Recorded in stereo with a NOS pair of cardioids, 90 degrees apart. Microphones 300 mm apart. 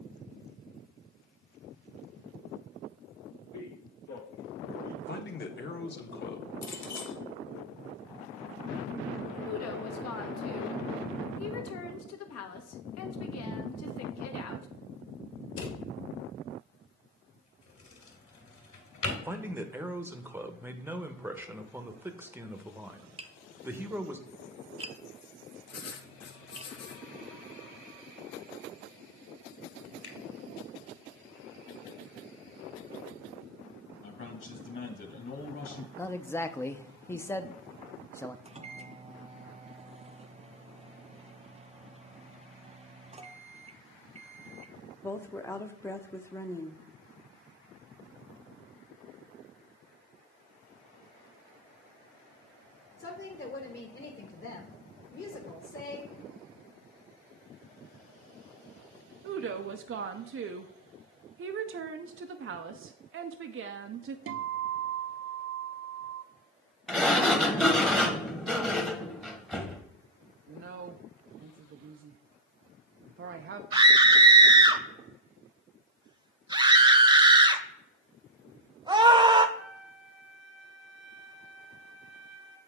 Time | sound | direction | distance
3.2 | a man speaking | 70° left | 1.8 m
5.1 | a man speaking | 35° left | 1.3 m
6.6 | a clink | 70° left | 1.6 m
9.4 | a woman speaking | 60° left | 1.4 m
15.6 | a drawer | 45° left | 2 m
19.2 | a man speaking | 5° right | 1.0 m
23.2 | tapping | 20° right | 0.8 m
25.7 | writing | 55° left | 1.2 m
30.0 | a finger snap | 35° left | 2 m
34.0 | a man speaking | 45° left | 2 m
36.0 | a man speaking | 10° left | 0.7 m
38.5 | a microwave | 20° right | 0.7 m
45.0 | a woman speaking | 10° left | 0.8 m
53.0 | a woman speaking | 35° left | 1.4 m
59.2 | a woman speaking | 45° right | 0.6 m
64.3 | a guitar | 50° right | 0.9 m
66.9 | a sliding door | straight ahead | 1.1 m
70.5 | a woman speaking | 45° right | 0.6 m
73.7 | a scream | 15° right | 1.0 m
79.6 | a flute | straight ahead | 1.1 m